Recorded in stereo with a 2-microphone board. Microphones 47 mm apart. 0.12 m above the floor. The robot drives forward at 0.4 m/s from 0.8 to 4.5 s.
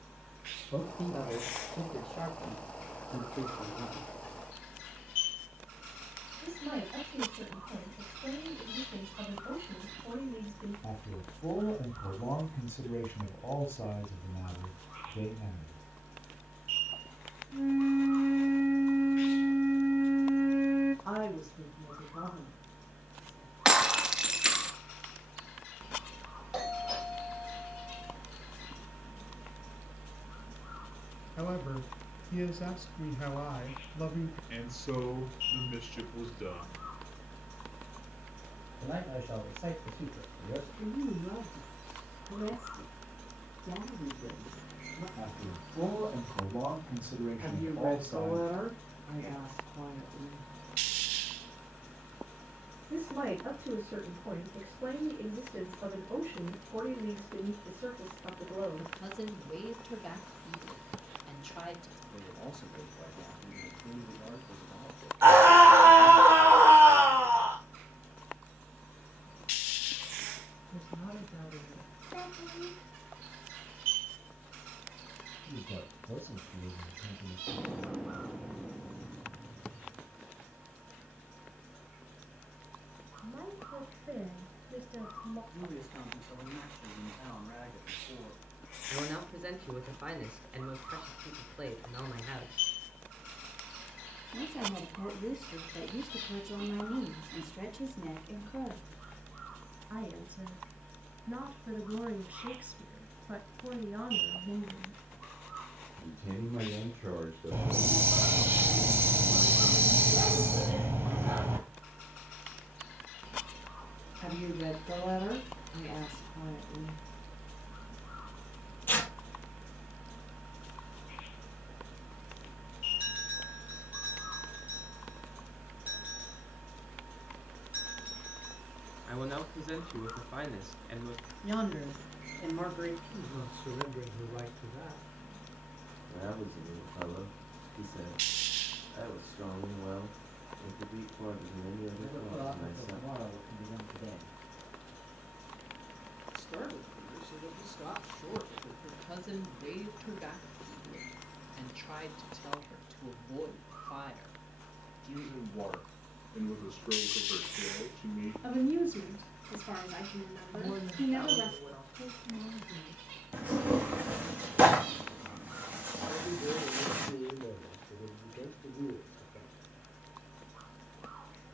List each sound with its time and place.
0.7 s a man speaking: 10° left (ahead or behind), 3.5 m
6.4 s a woman speaking: 60° right (ahead or behind), 2.5 m
10.8 s a man speaking: 50° left (ahead or behind), 1.7 m
17.5 s a flute: 40° right (ahead or behind), 0.5 m
21.1 s a woman speaking: 10° right (ahead or behind), 5.5 m
23.6 s breaking glass: 15° right (ahead or behind), 1.2 m
26.5 s a doorbell: 10° right (ahead or behind), 4 m
31.4 s a man speaking: 30° left (ahead or behind), 1.3 m
34.5 s a man speaking: centre (ahead or behind), 2.5 m
38.8 s a man speaking: 60° right (ahead or behind), 3 m
40.8 s a woman speaking: 70° right (ahead or behind), 3.5 m
45.2 s a man speaking: 30° right (ahead or behind), 6 m
47.4 s a woman speaking: 40° right (ahead or behind), 6 m
52.9 s a woman speaking: 40° right (ahead or behind), 4.5 m
58.8 s a woman speaking: 10° left (ahead or behind), 2.5 m
62.1 s a man speaking: 10° left (ahead or behind), 4 m
65.2 s a scream: 60° right (ahead or behind), 4.5 m
70.7 s a woman speaking: 30° left (ahead or behind), 4.5 m
72.1 s a child speaking: 40° left (ahead or behind), 1.0 m
75.5 s a man speaking: 50° right (ahead or behind), 2 m
77.5 s an explosion: 10° right (ahead or behind), 2 m
83.2 s a woman speaking: 35° right (ahead or behind), 1.3 m
85.5 s a man speaking: 10° right (ahead or behind), 5 m
88.9 s a man speaking: 25° right (ahead or behind), 1.6 m
94.3 s a woman speaking: centre (ahead or behind), 2.5 m
99.9 s a woman speaking: 35° right (ahead or behind), 1.3 m
106.0 s a man speaking: 55° right (ahead or behind), 3 m
107.5 s a hiss: 55° right (ahead or behind), 1.0 m
114.2 s a woman speaking: 5° right (ahead or behind), 2.5 m
118.9 s tearing paper: 45° left (ahead or behind), 1.1 m
123.0 s a bell: 30° right (ahead or behind), 4 m
129.1 s a man speaking: 10° right (ahead or behind), 1.2 m
131.4 s a man speaking: centre (ahead or behind), 1.6 m
133.0 s a man speaking: 35° right (ahead or behind), 1.6 m
136.1 s a man speaking: 40° right (ahead or behind), 5 m
142.0 s a man speaking: 30° right (ahead or behind), 3.5 m
146.3 s a man speaking: 5° left (ahead or behind), 2.5 m
148.8 s a woman speaking: 10° right (ahead or behind), 1.8 m
155.0 s a man speaking: 5° left (ahead or behind), 4 m
158.4 s a woman speaking: 40° right (ahead or behind), 2.0 m
160.5 s a woman speaking: 50° right (ahead or behind), 5.5 m
161.9 s a woman speaking: 55° right (ahead or behind), 2.5 m
163.3 s tearing paper: 35° right (ahead or behind), 2 m
166.1 s a man speaking: 45° left (ahead or behind), 2 m